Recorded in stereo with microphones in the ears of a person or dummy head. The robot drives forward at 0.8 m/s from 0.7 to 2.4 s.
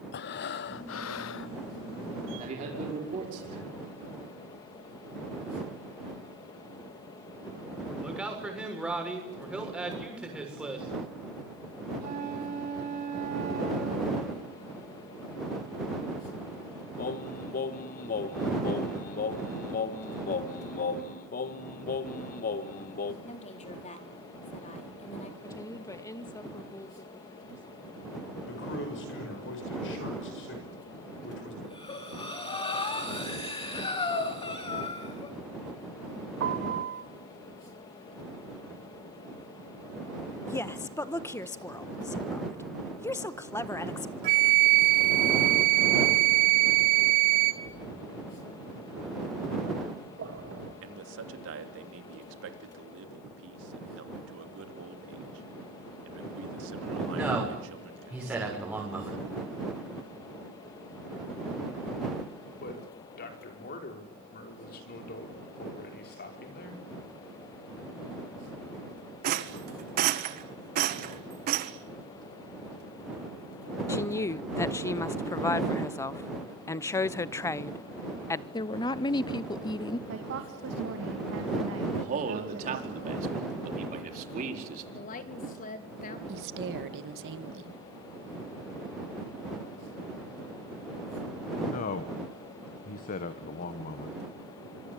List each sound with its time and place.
0.1 s breathing: 65° left (ahead or behind), 0.7 m; by 1.6 s 55° left (ahead or behind), 0.8 m
2.4 s a man speaking: 40° right (ahead or behind), 6 m
8.0 s a man speaking: 5° right (ahead or behind), 7.5 m
12.0 s a flute: 50° right (ahead or behind), 4.5 m
17.0 s singing: 45° left (ahead or behind), 1.5 m
23.2 s a woman speaking: 40° left (ahead or behind), 4.5 m
25.4 s a woman speaking: 20° left (ahead or behind), 2 m
28.5 s a man speaking: 70° left (ahead or behind), 7 m
31.6 s breathing: 25° left (ahead or behind), 3 m
36.4 s a piano: 70° right (ahead or behind), 2.5 m
40.5 s a woman speaking: 15° left (ahead or behind), 1.4 m
44.2 s a flute: 40° right (ahead or behind), 1.5 m
47.6 s a splash: 65° right (ahead or behind), 8 m
50.8 s a man speaking: 80° right, 3 m
57.1 s a man speaking: 10° right (ahead or behind), 6.5 m
62.6 s a man speaking: 55° left (ahead or behind), 5 m
69.2 s a rattle: 50° right (ahead or behind), 1.7 m
73.9 s a woman speaking: 20° left (ahead or behind), 0.6 m
78.5 s a woman speaking: 25° left (ahead or behind), 0.8 m
80.1 s a woman speaking: 70° right (ahead or behind), 2 m
82.0 s a man speaking: 45° right (ahead or behind), 5 m
84.9 s a woman speaking: 50° left (ahead or behind), 2.5 m
86.3 s a woman speaking: 65° right (ahead or behind), 1.8 m
91.6 s a man speaking: 40° left (ahead or behind), 1.2 m